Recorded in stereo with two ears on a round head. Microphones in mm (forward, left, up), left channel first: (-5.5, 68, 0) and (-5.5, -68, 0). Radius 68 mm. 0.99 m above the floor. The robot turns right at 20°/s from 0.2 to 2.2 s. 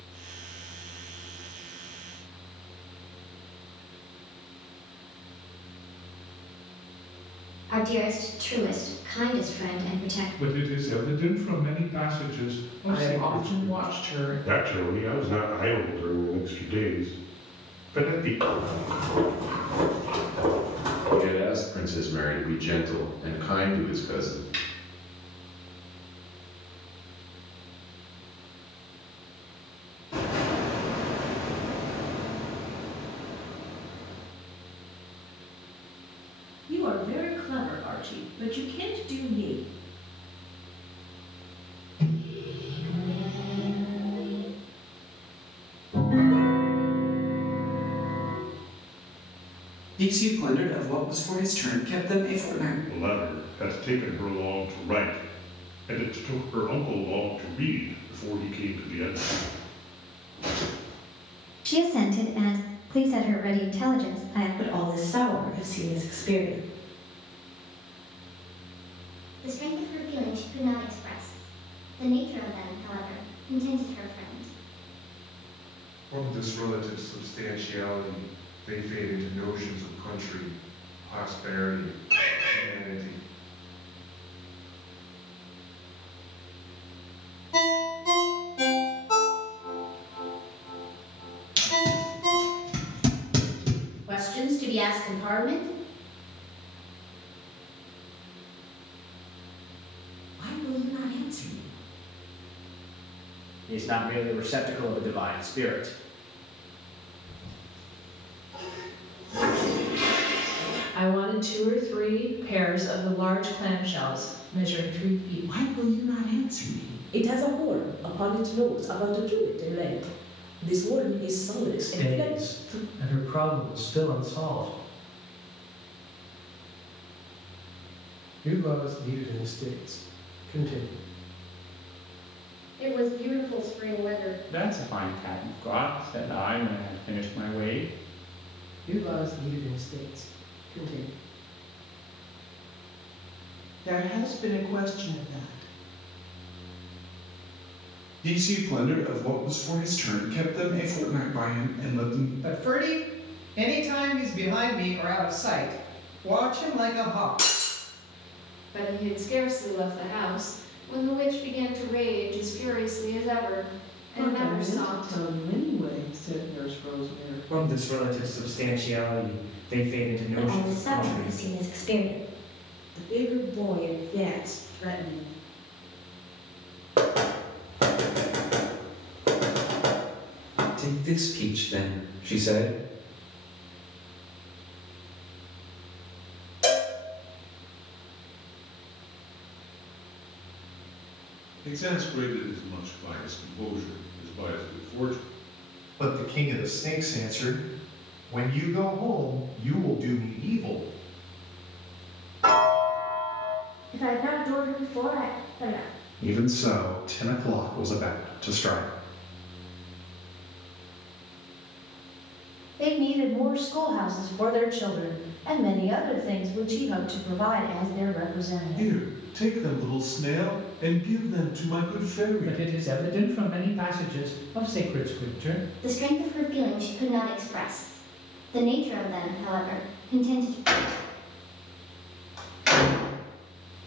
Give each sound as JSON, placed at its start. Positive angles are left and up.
{"t": 7.7, "sound": "a woman speaking", "side_deg": -50, "distance_m": 1.1}
{"t": 10.4, "sound": "a man speaking", "side_deg": 65, "distance_m": 1.0}
{"t": 12.9, "sound": "a woman speaking", "side_deg": -20, "distance_m": 1.5}
{"t": 14.4, "sound": "a man speaking", "side_deg": -25, "distance_m": 1.5}
{"t": 18.4, "sound": "breathing", "side_deg": -25, "distance_m": 1.5}
{"t": 21.1, "sound": "a man speaking", "side_deg": 30, "distance_m": 0.9}
{"t": 24.5, "sound": "a snare drum", "side_deg": -60, "distance_m": 0.8}
{"t": 30.1, "sound": "an explosion", "side_deg": 30, "distance_m": 0.9}
{"t": 36.7, "sound": "a woman speaking", "side_deg": -55, "distance_m": 1.4}
{"t": 42.0, "sound": "a microwave", "side_deg": -20, "distance_m": 1.5}
{"t": 45.9, "sound": "a piano", "side_deg": -25, "distance_m": 1.6}
{"t": 50.0, "sound": "a man speaking", "side_deg": 5, "distance_m": 1.0}
{"t": 52.9, "sound": "a man speaking", "side_deg": 5, "distance_m": 0.7}
{"t": 59.1, "sound": "footsteps", "side_deg": 15, "distance_m": 1.0}
{"t": 61.6, "sound": "a woman speaking", "side_deg": 5, "distance_m": 0.6}
{"t": 64.6, "sound": "a woman speaking", "side_deg": -25, "distance_m": 1.6}
{"t": 69.4, "sound": "a woman speaking", "side_deg": -15, "distance_m": 1.1}
{"t": 76.1, "sound": "a man speaking", "side_deg": -80, "distance_m": 1.1}
{"t": 82.1, "sound": "a bird", "side_deg": -25, "distance_m": 1.4}
{"t": 87.5, "sound": "a ringtone", "side_deg": 20, "distance_m": 1.0}
{"t": 91.6, "sound": "tape being pulled", "side_deg": -30, "distance_m": 0.6}
{"t": 94.1, "sound": "a woman speaking", "side_deg": -25, "distance_m": 1.5}
{"t": 100.4, "sound": "a woman speaking", "side_deg": 20, "distance_m": 1.1}
{"t": 103.7, "sound": "a man speaking", "side_deg": -20, "distance_m": 0.7}
{"t": 107.3, "sound": "a toilet flushing", "side_deg": -20, "distance_m": 1.6}
{"t": 111.0, "sound": "a woman speaking", "side_deg": 20, "distance_m": 1.0}
{"t": 115.5, "sound": "a woman speaking", "side_deg": 15, "distance_m": 0.8}
{"t": 117.1, "sound": "a woman speaking", "side_deg": -25, "distance_m": 0.6}
{"t": 121.8, "sound": "a man speaking", "side_deg": 30, "distance_m": 1.0}
{"t": 128.4, "sound": "a man speaking", "side_deg": 5, "distance_m": 1.0}
{"t": 132.8, "sound": "a woman speaking", "side_deg": 45, "distance_m": 1.1}
{"t": 134.5, "sound": "a man speaking", "side_deg": 30, "distance_m": 0.6}
{"t": 138.9, "sound": "a man speaking", "side_deg": 0, "distance_m": 1.5}
{"t": 143.8, "sound": "a woman speaking", "side_deg": 35, "distance_m": 0.6}
{"t": 148.2, "sound": "a man speaking", "side_deg": 5, "distance_m": 0.9}
{"t": 152.4, "sound": "a woman speaking", "side_deg": -50, "distance_m": 0.7}
{"t": 157.4, "sound": "breaking glass", "side_deg": 45, "distance_m": 1.3}
{"t": 158.7, "sound": "a woman speaking", "side_deg": 55, "distance_m": 0.9}
{"t": 164.2, "sound": "a woman speaking", "side_deg": 40, "distance_m": 0.9}
{"t": 167.5, "sound": "a man speaking", "side_deg": -50, "distance_m": 1.2}
{"t": 170.4, "sound": "a woman speaking", "side_deg": 40, "distance_m": 0.6}
{"t": 172.9, "sound": "a woman speaking", "side_deg": 40, "distance_m": 1.1}
{"t": 177.0, "sound": "knocking", "side_deg": -40, "distance_m": 0.5}
{"t": 180.8, "sound": "a man speaking", "side_deg": -35, "distance_m": 1.3}
{"t": 186.6, "sound": "a cowbell", "side_deg": 25, "distance_m": 1.1}
{"t": 191.6, "sound": "a man speaking", "side_deg": 45, "distance_m": 1.3}
{"t": 196.0, "sound": "a man speaking", "side_deg": -15, "distance_m": 1.7}
{"t": 202.4, "sound": "a piano", "side_deg": -25, "distance_m": 0.7}
{"t": 203.9, "sound": "a woman speaking", "side_deg": 10, "distance_m": 0.6}
{"t": 206.2, "sound": "a man speaking", "side_deg": 45, "distance_m": 0.5}
{"t": 212.8, "sound": "a woman speaking", "side_deg": 25, "distance_m": 1.2}
{"t": 218.8, "sound": "a man speaking", "side_deg": 20, "distance_m": 0.9}
{"t": 222.4, "sound": "a man speaking", "side_deg": -15, "distance_m": 0.6}
{"t": 225.8, "sound": "a woman speaking", "side_deg": -40, "distance_m": 0.9}
{"t": 230.7, "sound": "a door slam", "side_deg": -5, "distance_m": 0.7}